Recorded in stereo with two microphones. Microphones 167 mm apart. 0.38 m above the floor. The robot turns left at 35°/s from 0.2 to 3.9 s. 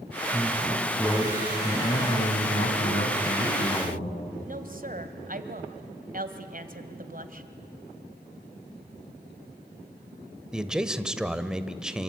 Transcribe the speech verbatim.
No, sir, I won't, Elsie answered with a blush. The adjacent strata may be changed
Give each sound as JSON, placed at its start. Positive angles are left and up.
{"t": 0.3, "sound": "a man speaking", "azimuth_deg": -160, "distance_m": 3.0}
{"t": 4.5, "sound": "a woman speaking", "side_deg": -50, "distance_m": 1.9}
{"t": 10.5, "sound": "a man speaking", "side_deg": -5, "distance_m": 1.2}